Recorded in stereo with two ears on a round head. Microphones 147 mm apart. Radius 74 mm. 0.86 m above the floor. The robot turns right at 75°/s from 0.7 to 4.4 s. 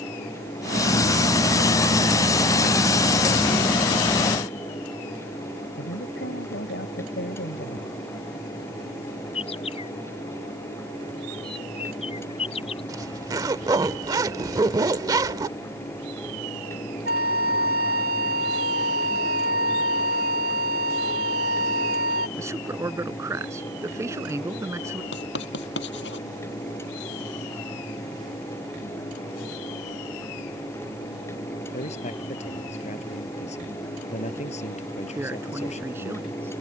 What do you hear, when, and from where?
5.8 s a woman speaking: 75° left (ahead or behind)
9.3 s a bird: 35° left (ahead or behind)
12.9 s a zipper: 25° right (ahead or behind)
17.1 s a flute: 60° right (ahead or behind)
22.4 s a man speaking: 20° right (ahead or behind)
25.1 s writing: 75° left (ahead or behind)
31.7 s a man speaking: 40° left (ahead or behind)
35.1 s a man speaking: 15° right (ahead or behind)